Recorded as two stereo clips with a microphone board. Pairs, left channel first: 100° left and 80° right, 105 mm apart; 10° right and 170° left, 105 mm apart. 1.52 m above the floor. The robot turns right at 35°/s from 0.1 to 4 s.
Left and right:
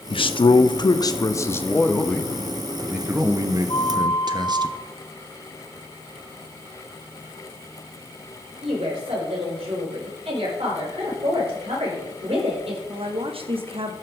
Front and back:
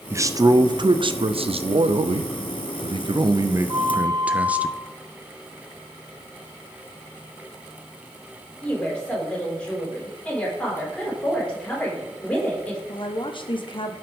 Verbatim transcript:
He strove to express his loyalty, but he could only make fantastic. You wear so little jewelry, and your father could afford to cover you with it if... Well, I watched these cab...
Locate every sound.
0.1 s a man speaking: 110° left, 0.5 m; by 4.7 s 115° right, 0.5 m
3.7 s a flute: 120° left, 2 m; by 4.8 s 130° left, 2 m
8.6 s a woman speaking: 90° right, 5 m
12.9 s a woman speaking: 50° right, 1.2 m